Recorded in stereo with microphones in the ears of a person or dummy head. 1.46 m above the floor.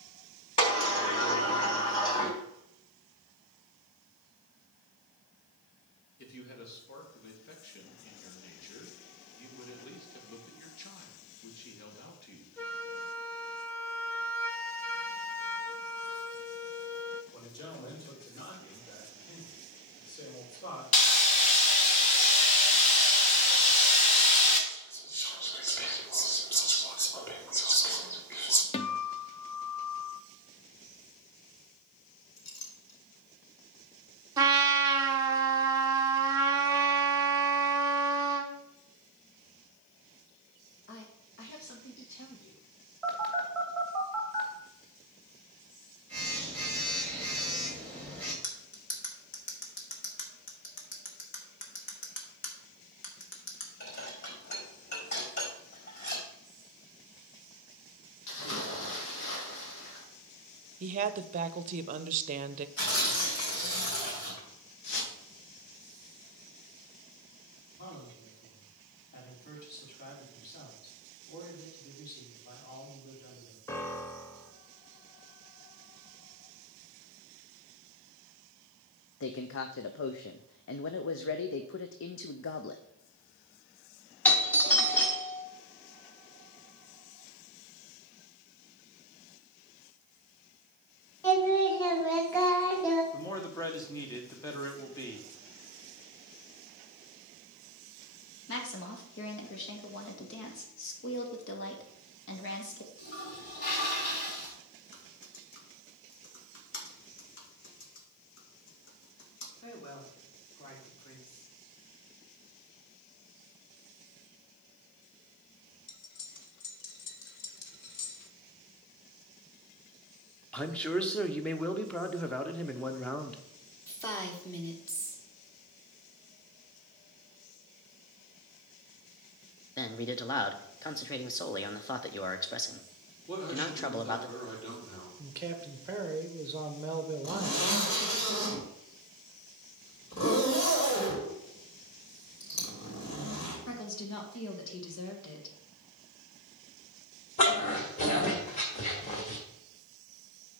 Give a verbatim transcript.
If you had a spark of affection in your nature, you would at least have looked at your child, which he held out to you. When a gentleman took the knocking back to Henry, the same old spot. He had the faculty of understanding. Following having purchased the tribe themselves, ordered it to be received by all who lived under them. They concocted a potion, and when it was ready, they put it into a goblet. Is needed, the better it will be. Maximov, hearing that Grushenka wanted to dance, squealed with delight and ran skip. Very well, cried the prince. I'm sure, sir, you may well be proud to have outed him in one round. Five minutes. Then read it aloud, concentrating solely on the thought that you are expressing. What Do not trouble about the... I don't know. And Captain Perry was on Melville Island. Freckles did not feel that he deserved it.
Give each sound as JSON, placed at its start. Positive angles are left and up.
{"t": 0.6, "sound": "a sliding door", "side_deg": 35, "distance_m": 3.0}
{"t": 6.2, "sound": "a man speaking", "side_deg": 55, "distance_m": 2.0}
{"t": 12.6, "sound": "a flute", "side_deg": 10, "distance_m": 0.6}
{"t": 17.3, "sound": "a man speaking", "side_deg": 50, "distance_m": 4.0}
{"t": 20.9, "sound": "hammering", "side_deg": 40, "distance_m": 1.3}
{"t": 24.7, "sound": "whispering", "side_deg": 15, "distance_m": 1.7}
{"t": 28.7, "sound": "a guitar", "side_deg": 30, "distance_m": 0.5}
{"t": 32.4, "sound": "a clink", "side_deg": 80, "distance_m": 3.5}
{"t": 34.4, "sound": "a trumpet", "side_deg": -15, "distance_m": 0.7}
{"t": 40.9, "sound": "a woman speaking", "side_deg": 55, "distance_m": 1.4}
{"t": 43.0, "sound": "a phone buzzing", "side_deg": 5, "distance_m": 2.5}
{"t": 48.4, "sound": "cutlery clinking", "side_deg": 40, "distance_m": 1.6}
{"t": 53.8, "sound": "dishes clattering", "side_deg": 50, "distance_m": 4.5}
{"t": 58.3, "sound": "a splash", "side_deg": 70, "distance_m": 3.0}
{"t": 60.8, "sound": "a woman speaking", "side_deg": -45, "distance_m": 0.6}
{"t": 62.8, "sound": "tearing paper", "side_deg": 55, "distance_m": 3.0}
{"t": 64.8, "sound": "a whoosh", "side_deg": 65, "distance_m": 1.7}
{"t": 67.8, "sound": "a man speaking", "side_deg": 50, "distance_m": 4.5}
{"t": 73.7, "sound": "a piano", "side_deg": 15, "distance_m": 0.7}
{"t": 79.2, "sound": "a man speaking", "side_deg": 70, "distance_m": 0.6}
{"t": 84.2, "sound": "a doorbell", "side_deg": 10, "distance_m": 1.3}
{"t": 91.2, "sound": "singing", "side_deg": 15, "distance_m": 1.4}
{"t": 93.1, "sound": "a man speaking", "side_deg": 20, "distance_m": 1.4}
{"t": 98.5, "sound": "a woman speaking", "side_deg": 65, "distance_m": 2.5}
{"t": 103.0, "sound": "a toilet flushing", "side_deg": 50, "distance_m": 4.5}
{"t": 104.9, "sound": "typing on a keyboard", "side_deg": 65, "distance_m": 2.0}
{"t": 109.6, "sound": "a man speaking", "side_deg": 30, "distance_m": 3.0}
{"t": 115.9, "sound": "cutlery clinking", "side_deg": 55, "distance_m": 1.4}
{"t": 120.5, "sound": "a man speaking", "side_deg": 10, "distance_m": 1.0}
{"t": 123.9, "sound": "a woman speaking", "side_deg": 15, "distance_m": 1.6}
{"t": 129.8, "sound": "a man speaking", "side_deg": 20, "distance_m": 0.8}
{"t": 133.3, "sound": "a man speaking", "side_deg": 30, "distance_m": 3.0}
{"t": 135.2, "sound": "a man speaking", "side_deg": -15, "distance_m": 0.9}
{"t": 137.2, "sound": "a zipper", "side_deg": 60, "distance_m": 4.0}
{"t": 143.7, "sound": "a woman speaking", "side_deg": 85, "distance_m": 1.7}
{"t": 147.4, "sound": "a dog barking", "side_deg": 35, "distance_m": 2.0}